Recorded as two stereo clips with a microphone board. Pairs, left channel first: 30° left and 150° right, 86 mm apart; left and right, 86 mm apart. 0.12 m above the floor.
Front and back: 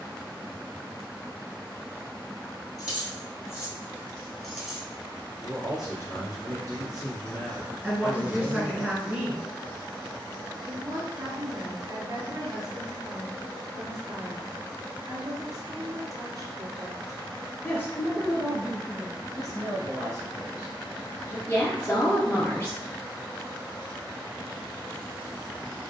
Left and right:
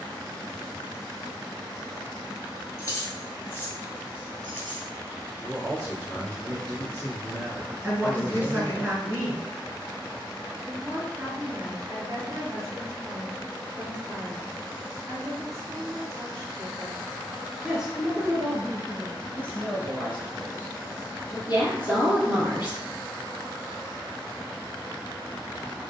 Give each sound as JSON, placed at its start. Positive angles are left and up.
{"t": 2.8, "sound": "keys jangling", "azimuth_deg": 45, "distance_m": 1.5}
{"t": 5.4, "sound": "a man speaking", "azimuth_deg": 25, "distance_m": 2.0}
{"t": 7.8, "sound": "a woman speaking", "azimuth_deg": -100, "distance_m": 1.4}
{"t": 10.7, "sound": "a woman speaking", "azimuth_deg": -125, "distance_m": 1.8}
{"t": 17.6, "sound": "a man speaking", "azimuth_deg": -10, "distance_m": 1.2}
{"t": 19.4, "sound": "a woman speaking", "azimuth_deg": 30, "distance_m": 1.7}
{"t": 21.5, "sound": "a woman speaking", "azimuth_deg": 85, "distance_m": 1.9}